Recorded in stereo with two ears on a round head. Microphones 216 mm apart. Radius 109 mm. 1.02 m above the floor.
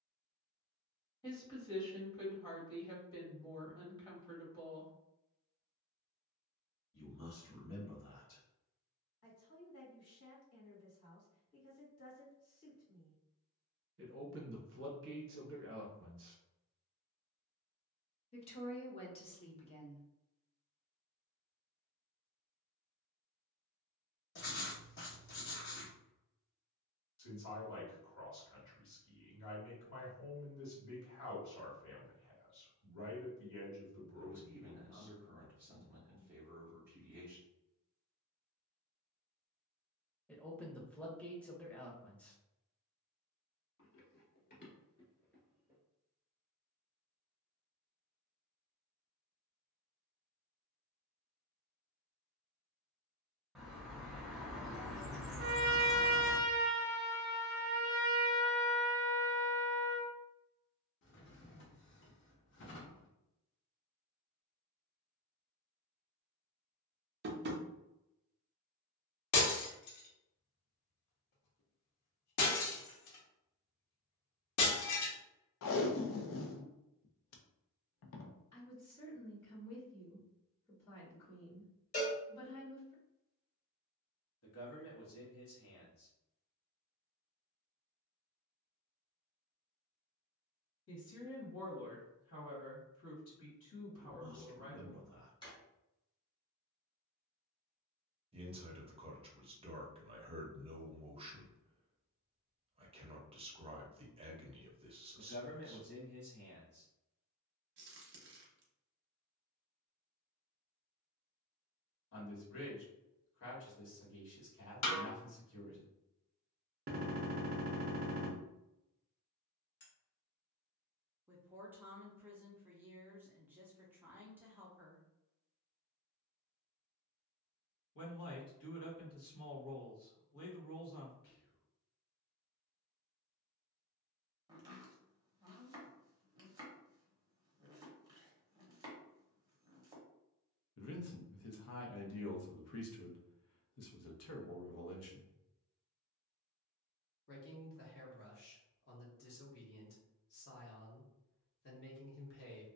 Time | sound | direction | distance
1.2 | a woman speaking | 20° left (ahead or behind) | 1.3 m
6.9 | a man speaking | 60° left (ahead or behind) | 1.5 m
9.2 | a woman speaking | 70° left (ahead or behind) | 1.7 m
14.0 | a man speaking | 55° right (ahead or behind) | 0.9 m
18.3 | a woman speaking | 25° left (ahead or behind) | 0.9 m
24.4 | writing | 50° left (ahead or behind) | 1.3 m
27.2 | a man speaking | 60° left (ahead or behind) | 1.7 m
34.1 | a man speaking | 10° right (ahead or behind) | 0.7 m
40.3 | a man speaking | 5° left (ahead or behind) | 0.6 m
43.8 | running footsteps | 55° left (ahead or behind) | 1.6 m
53.5 | a bird | centre (ahead or behind) | 1.0 m
55.4 | a trumpet | 45° right (ahead or behind) | 0.5 m
61.0 | a drawer | 50° left (ahead or behind) | 0.8 m
67.2 | tapping | 45° right (ahead or behind) | 0.5 m
69.3 | breaking glass | 80° left | 0.9 m
75.6 | tape being pulled | 60° left (ahead or behind) | 0.5 m
78.5 | a woman speaking | 15° left (ahead or behind) | 1.6 m
81.9 | a cowbell | 30° left (ahead or behind) | 1.0 m
84.4 | a man speaking | 65° left (ahead or behind) | 1.2 m
90.9 | a woman speaking | 70° left (ahead or behind) | 1.7 m
94.0 | a man speaking | 50° left (ahead or behind) | 1.2 m
95.4 | a drawer | 20° left (ahead or behind) | 0.8 m
98.3 | a man speaking | 25° right (ahead or behind) | 0.7 m
105.2 | a man speaking | 15° left (ahead or behind) | 1.1 m
107.8 | a crack | 45° right (ahead or behind) | 0.7 m
112.1 | a man speaking | 60° left (ahead or behind) | 1.5 m
114.8 | a snare drum | 65° left (ahead or behind) | 1.1 m
116.9 | a gunshot | 40° right (ahead or behind) | 0.6 m
119.8 | cutlery clinking | 50° left (ahead or behind) | 1.1 m
121.3 | a woman speaking | 10° right (ahead or behind) | 0.7 m
128.0 | a man speaking | 65° left (ahead or behind) | 1.2 m
131.2 | whispering | 60° left (ahead or behind) | 1.0 m
134.5 | chopping | 15° right (ahead or behind) | 0.8 m
140.8 | a man speaking | 70° left (ahead or behind) | 0.8 m
147.3 | a man speaking | 45° left (ahead or behind) | 1.0 m